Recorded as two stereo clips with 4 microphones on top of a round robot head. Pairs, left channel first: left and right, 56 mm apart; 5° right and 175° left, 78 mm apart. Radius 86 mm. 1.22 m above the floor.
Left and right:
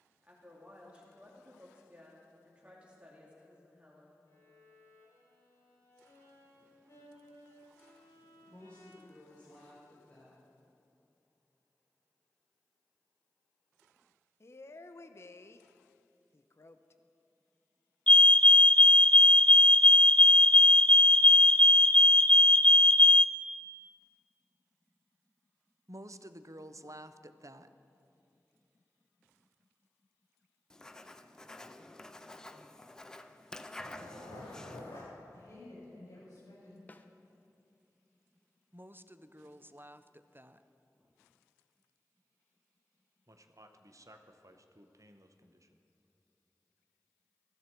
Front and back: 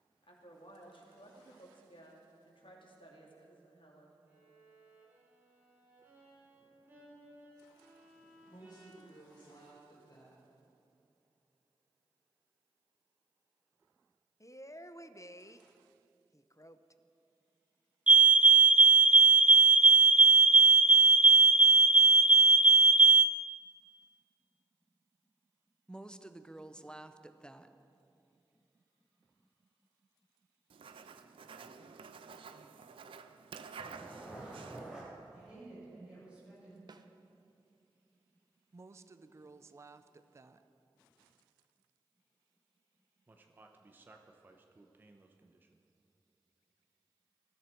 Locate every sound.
0.2 s a woman speaking: 15° right, 3 m
4.3 s a violin: 115° left, 6.5 m
8.5 s a woman speaking: 35° left, 4 m
14.4 s a woman speaking: 45° left, 0.8 m
18.1 s a fire alarm: 125° left, 0.9 m
25.9 s a woman speaking: 80° right, 0.7 m
30.7 s writing: 170° left, 0.6 m
33.8 s footsteps: 105° left, 7 m; by 35.0 s 95° left, 6.5 m
35.3 s a woman speaking: 100° left, 7 m
36.9 s a snare drum: 150° left, 0.9 m
38.7 s a woman speaking: 135° right, 0.8 m
43.3 s a man speaking: 115° right, 0.9 m